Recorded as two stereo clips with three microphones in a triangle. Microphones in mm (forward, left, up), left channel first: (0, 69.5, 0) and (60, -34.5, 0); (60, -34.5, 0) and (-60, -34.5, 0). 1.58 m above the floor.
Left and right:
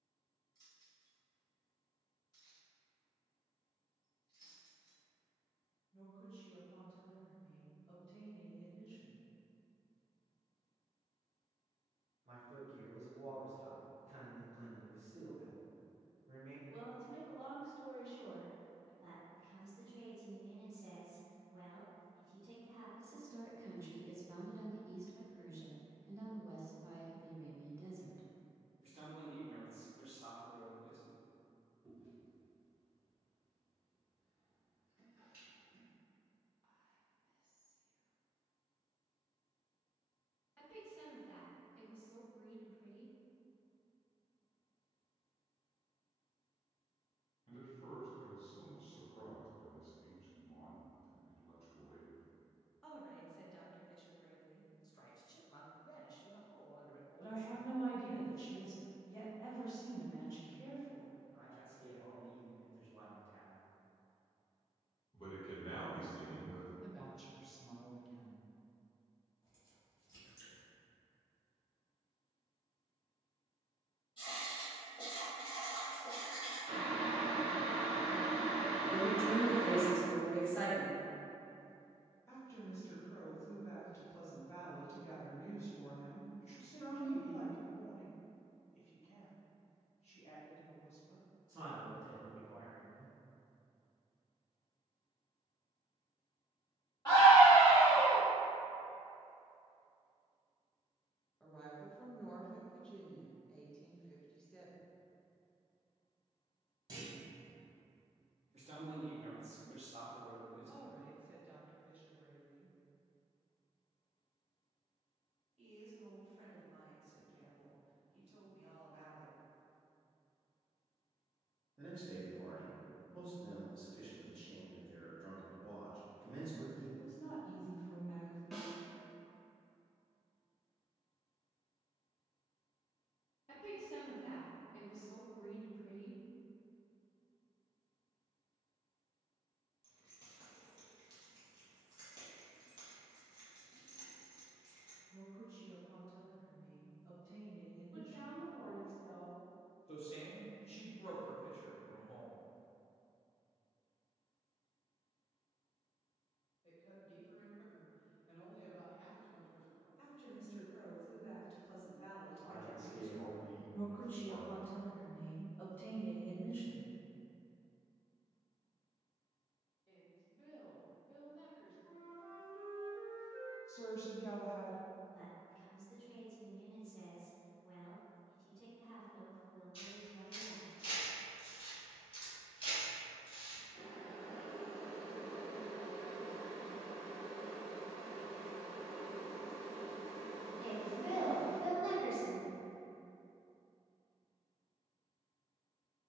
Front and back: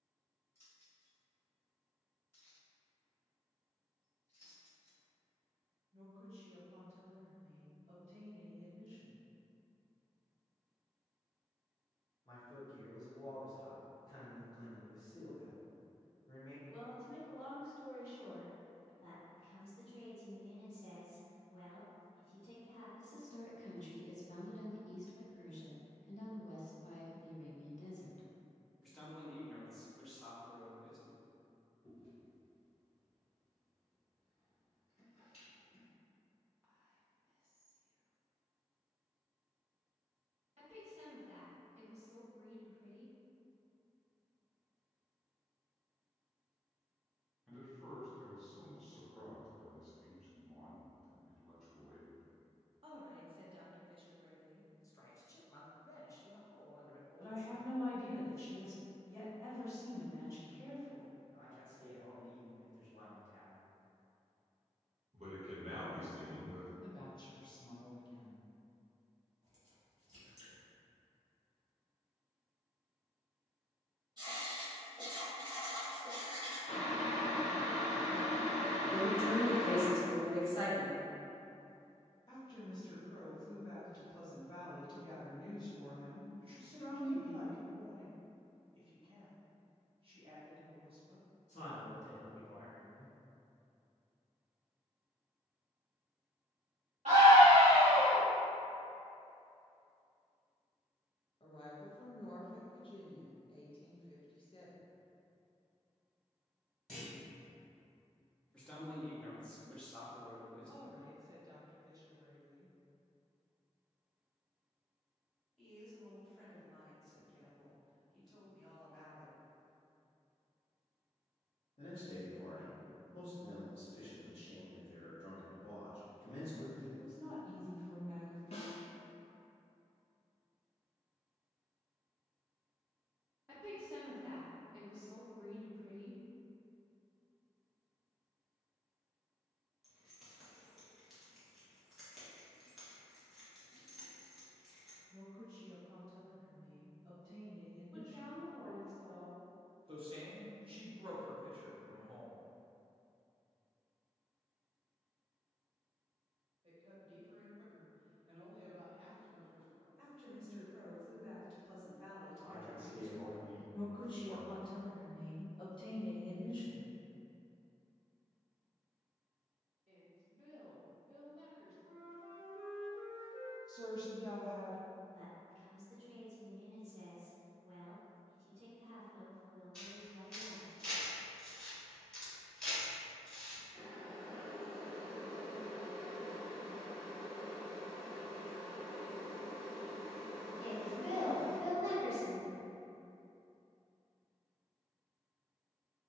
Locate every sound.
0.6 s keys jangling: 70° left, 1.3 m
5.9 s a woman speaking: 170° left, 1.0 m
12.2 s a man speaking: 55° right, 1.0 m
16.7 s a woman speaking: 90° right, 1.1 m
19.0 s a woman speaking: 15° right, 0.7 m
23.0 s a woman speaking: 10° left, 0.5 m
28.8 s a man speaking: 90° right, 1.1 m
31.8 s chewing: 10° left, 1.9 m
36.6 s whispering: 105° right, 1.0 m
40.6 s a woman speaking: 165° right, 1.4 m
47.5 s a man speaking: 90° left, 1.4 m
52.8 s a woman speaking: 155° right, 0.6 m
54.8 s a man speaking: 60° left, 0.6 m
57.2 s a woman speaking: 60° left, 1.2 m
61.3 s a man speaking: 10° left, 1.6 m
65.1 s a man speaking: 160° left, 0.8 m
66.8 s a woman speaking: 30° left, 0.6 m
69.4 s a crack: straight behind, 1.2 m
74.2 s writing: 145° left, 1.1 m
76.7 s boiling: 20° right, 0.5 m
78.9 s a woman speaking: 40° left, 1.2 m
82.3 s a woman speaking: 55° left, 0.9 m
86.4 s a woman speaking: 140° left, 0.9 m
91.5 s a man speaking: straight ahead, 1.5 m
97.0 s a scream: straight behind, 1.1 m
101.4 s a woman speaking: 35° left, 0.6 m
106.9 s a clunk: 90° right, 1.7 m
108.5 s a man speaking: 80° right, 0.9 m
110.7 s a woman speaking: 130° right, 0.6 m
115.6 s a woman speaking: 85° right, 1.4 m
121.8 s a man speaking: 25° left, 1.0 m
127.0 s a woman speaking: 110° left, 0.8 m
128.5 s a snare drum: 30° left, 0.5 m
133.5 s a woman speaking: 110° left, 0.7 m
139.8 s keys jangling: 95° right, 0.9 m
145.1 s a woman speaking: 120° right, 1.1 m
147.9 s a woman speaking: 90° right, 1.3 m
149.9 s a man speaking: 145° left, 0.7 m
156.6 s a man speaking: 145° left, 0.9 m
160.0 s a woman speaking: 95° left, 1.1 m
162.4 s a man speaking: 105° left, 1.1 m
163.7 s a woman speaking: 45° left, 0.8 m
169.9 s a woman speaking: straight behind, 0.8 m
171.8 s a flute: 170° right, 0.5 m
173.7 s a woman speaking: 55° left, 0.6 m
175.1 s a woman speaking: 155° right, 1.1 m
179.8 s a camera shutter: 85° left, 0.8 m
183.8 s boiling: 125° left, 1.0 m
190.6 s a woman speaking: 5° left, 1.3 m